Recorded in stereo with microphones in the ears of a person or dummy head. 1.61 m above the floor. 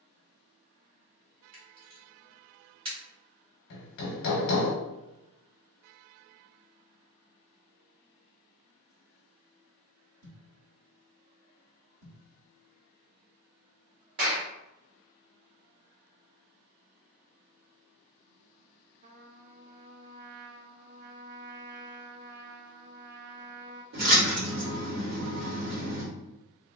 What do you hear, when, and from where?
1.5 s a camera shutter: 25° right (ahead or behind), 0.8 m
3.7 s hammering: 60° left (ahead or behind), 0.9 m
10.2 s a thud: 45° right (ahead or behind), 1.9 m
14.2 s a clap: 55° right (ahead or behind), 1.2 m
19.0 s a trumpet: 50° right (ahead or behind), 0.6 m
23.9 s a splash: 60° right (ahead or behind), 1.5 m